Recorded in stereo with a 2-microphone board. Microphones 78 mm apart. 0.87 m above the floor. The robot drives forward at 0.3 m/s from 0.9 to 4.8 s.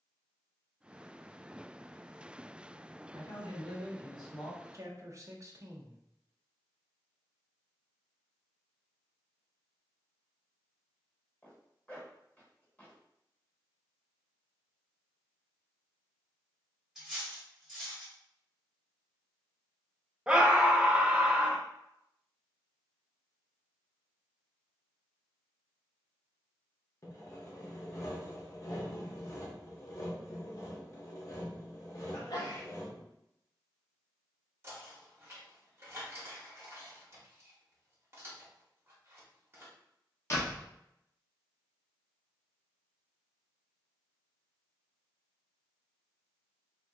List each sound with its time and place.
3.1 s a man speaking: 60° left (ahead or behind), 1.6 m; by 4.6 s 50° left (ahead or behind), 1.8 m
4.7 s a man speaking: 45° right (ahead or behind), 0.6 m; by 6.0 s 40° right (ahead or behind), 0.6 m
11.4 s a zipper: 25° left (ahead or behind), 1.5 m
16.9 s cutlery clinking: 5° right (ahead or behind), 1.5 m
20.3 s a scream: 15° right (ahead or behind), 0.7 m
27.0 s sawing: 40° left (ahead or behind), 0.9 m
32.1 s a sneeze: 65° left (ahead or behind), 1.2 m
34.6 s knocking: 30° right (ahead or behind), 1.2 m
40.3 s a door slam: 40° left (ahead or behind), 0.9 m